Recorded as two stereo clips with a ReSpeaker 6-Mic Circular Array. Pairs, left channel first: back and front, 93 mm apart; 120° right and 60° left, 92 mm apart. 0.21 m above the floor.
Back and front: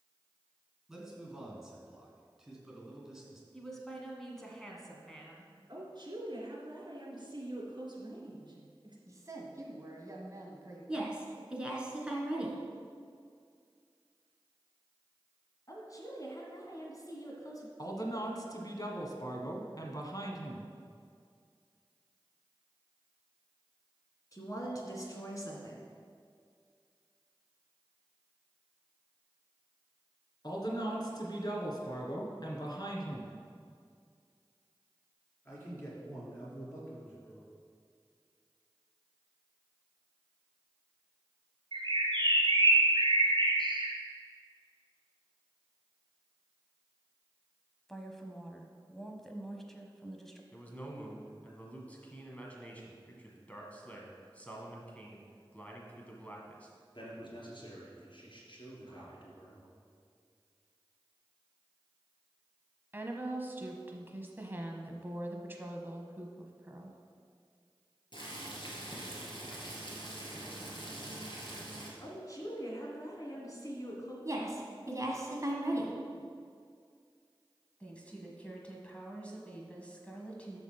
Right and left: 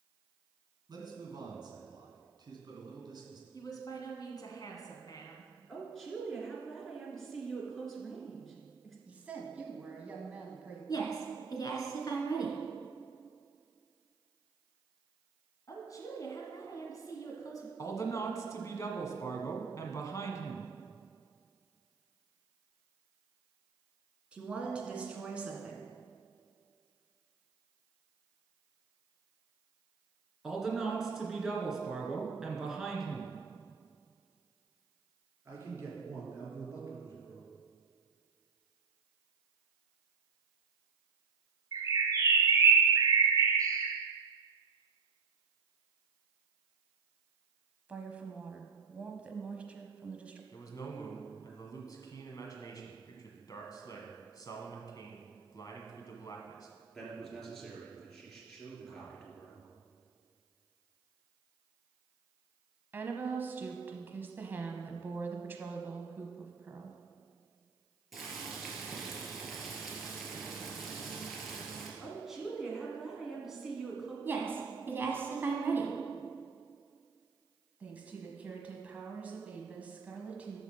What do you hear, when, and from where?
0.9 s a man speaking: 85° left, 2.5 m
3.5 s a woman speaking: 95° right, 1.8 m
5.7 s a woman speaking: 30° right, 2.5 m
9.1 s a woman speaking: 5° right, 1.6 m
10.9 s a woman speaking: 80° right, 2 m
15.7 s a woman speaking: 150° right, 2 m
17.8 s a man speaking: 160° right, 1.4 m
24.3 s a woman speaking: 135° left, 1.8 m
30.4 s a man speaking: 145° left, 2 m
35.5 s a man speaking: 120° left, 3.5 m
41.7 s a bird: 10° left, 1.5 m
47.9 s a woman speaking: 100° left, 1.0 m
50.5 s a man speaking: 115° right, 1.9 m
56.9 s a man speaking: 155° left, 3.5 m
62.9 s a woman speaking: 30° left, 1.0 m
68.1 s boiling: 150° left, 2.5 m
72.0 s a woman speaking: 145° left, 2 m
74.2 s a woman speaking: 10° left, 1.8 m
77.8 s a woman speaking: 120° left, 1.6 m